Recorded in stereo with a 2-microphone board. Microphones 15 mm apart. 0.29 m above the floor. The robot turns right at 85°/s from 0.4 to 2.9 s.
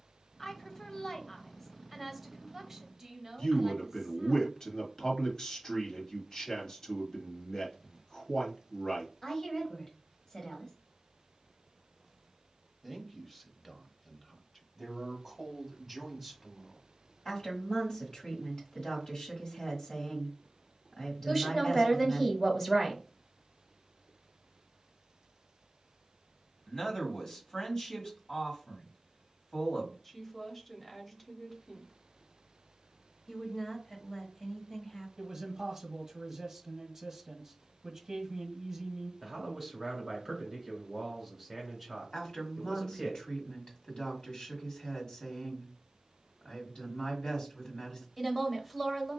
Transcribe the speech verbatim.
I prefer light eyes. And as to complexion, do you know? You would have been whipped in the public street had you chanced to have been met. Quite right. I hear Edward, said Alice. Thank you, said Don and Hunt. There are cold joints below. After months of treatment, the doctor shook his head, saying, I have done my best. Who should know better than he what was right? Another was Friendship's Offering, full of... She flushed and agitated pink. He would not have let anything happen. It was impossible to resist an existence which gave me an easy mean. The hollow was surrounded by perpendicular walls of sand and chalk. After it months of treatment, the doctor shook his head, saying, I have done my best with the medicine. In a moment, Flora looked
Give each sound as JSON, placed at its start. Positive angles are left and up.
{"t": 0.4, "sound": "a woman speaking", "azimuth_deg": 45, "distance_m": 1.0}
{"t": 3.4, "sound": "a man speaking", "side_deg": 40, "distance_m": 1.3}
{"t": 9.2, "sound": "a woman speaking", "side_deg": 30, "distance_m": 1.1}
{"t": 12.8, "sound": "a man speaking", "side_deg": 15, "distance_m": 1.0}
{"t": 14.8, "sound": "a man speaking", "side_deg": 5, "distance_m": 1.3}
{"t": 17.2, "sound": "a woman speaking", "side_deg": 40, "distance_m": 1.8}
{"t": 21.3, "sound": "a woman speaking", "side_deg": 15, "distance_m": 1.4}
{"t": 26.7, "sound": "a man speaking", "side_deg": 40, "distance_m": 2.0}
{"t": 30.0, "sound": "a woman speaking", "side_deg": 15, "distance_m": 0.9}
{"t": 33.3, "sound": "a woman speaking", "side_deg": 35, "distance_m": 1.1}
{"t": 35.2, "sound": "a man speaking", "side_deg": -20, "distance_m": 1.0}
{"t": 39.2, "sound": "a man speaking", "side_deg": -10, "distance_m": 1.4}
{"t": 42.1, "sound": "a woman speaking", "side_deg": 55, "distance_m": 1.7}
{"t": 48.2, "sound": "a woman speaking", "side_deg": 10, "distance_m": 0.9}